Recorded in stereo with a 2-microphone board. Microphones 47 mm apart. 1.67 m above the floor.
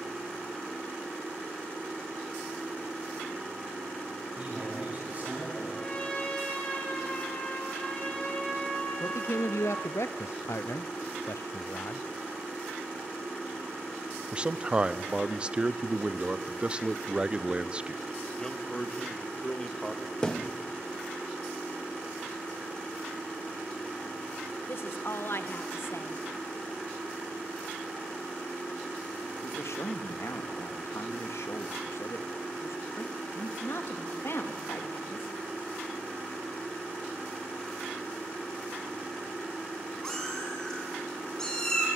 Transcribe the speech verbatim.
What became of you after breakfast, partner? Questioned Rod. For some time, Bobby stared through the window at the desolate, ragged landscape. Young virgin and curly cotton. This is all I have to say. You're showing me now on your shoulders. Is it? It's not to be found, I guess.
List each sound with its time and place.
4.4 s a man speaking: 30° right (ahead or behind), 9.5 m; by 5.7 s 35° right (ahead or behind), 9 m
5.8 s a trumpet: 25° left (ahead or behind), 7.5 m
9.0 s a man speaking: 85° left, 0.6 m
14.3 s a man speaking: 25° right (ahead or behind), 0.8 m
18.4 s a man speaking: 15° left (ahead or behind), 1.8 m
20.2 s a thud: 15° left (ahead or behind), 1.0 m
24.7 s a woman speaking: 55° left (ahead or behind), 1.7 m
29.4 s a man speaking: 75° left (ahead or behind), 2 m
33.6 s a woman speaking: 55° left (ahead or behind), 3 m
40.0 s a cat meowing: 15° left (ahead or behind), 7 m